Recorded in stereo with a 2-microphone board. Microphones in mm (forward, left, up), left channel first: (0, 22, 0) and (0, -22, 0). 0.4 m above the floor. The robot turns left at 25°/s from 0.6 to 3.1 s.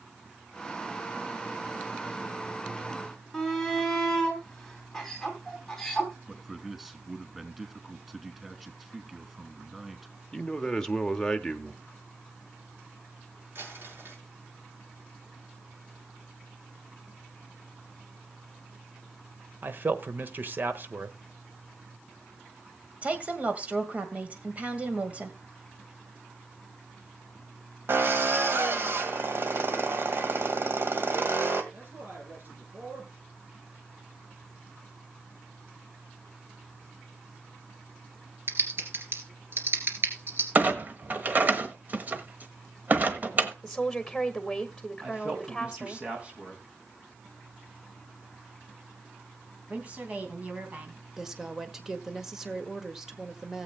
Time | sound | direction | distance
3.3 | a shout | 10° left (ahead or behind) | 3.5 m
6.2 | a man speaking | 10° right (ahead or behind) | 3 m
10.3 | a man speaking | 10° left (ahead or behind) | 0.9 m
13.6 | crumpling | 55° right (ahead or behind) | 6.5 m
19.6 | a man speaking | 50° right (ahead or behind) | 1.1 m
23.0 | a woman speaking | 30° right (ahead or behind) | 2.0 m
27.9 | a drill | 60° right (ahead or behind) | 1.7 m
31.7 | a man speaking | 35° right (ahead or behind) | 6 m
38.5 | typing on a keyboard | 55° right (ahead or behind) | 2.5 m
40.5 | a clunk | 45° right (ahead or behind) | 1.2 m
43.6 | a woman speaking | 5° left (ahead or behind) | 1.3 m
45.0 | a man speaking | 25° right (ahead or behind) | 3.5 m
49.7 | a woman speaking | 30° right (ahead or behind) | 3 m
51.2 | a woman speaking | 10° right (ahead or behind) | 1.5 m